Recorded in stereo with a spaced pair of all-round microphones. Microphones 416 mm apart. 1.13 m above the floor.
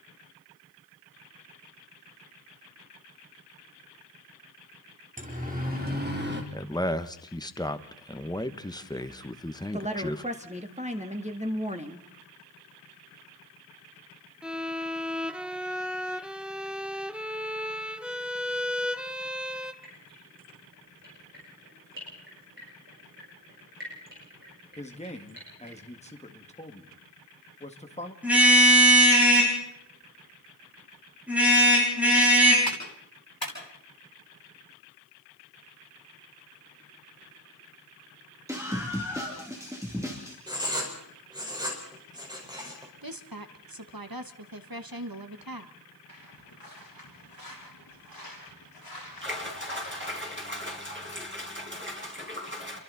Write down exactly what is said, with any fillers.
At last, he stopped and wiped his face with his handkerchief. The letter requested me to find them and give them warning. His game, as he'd secretly told me, was to follow... This fact supplied us with a fresh angle of attack.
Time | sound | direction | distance
5.2 | a siren | 20° right (ahead or behind) | 3.5 m
6.5 | a man speaking | 10° left (ahead or behind) | 1.1 m
9.7 | a woman speaking | 15° right (ahead or behind) | 1.6 m
14.4 | a violin | centre (ahead or behind) | 0.8 m
19.8 | dripping | 30° right (ahead or behind) | 10 m
24.8 | a man speaking | 15° left (ahead or behind) | 2.0 m
28.2 | a car horn | 5° right (ahead or behind) | 9.5 m
32.7 | a clap | 60° left (ahead or behind) | 10 m
38.5 | a scream | 5° right (ahead or behind) | 2.5 m
40.5 | writing | 10° right (ahead or behind) | 5 m
43.0 | a woman speaking | 55° right (ahead or behind) | 1.4 m
46.1 | footsteps | 55° left (ahead or behind) | 7 m
49.2 | a splash | 25° right (ahead or behind) | 3.5 m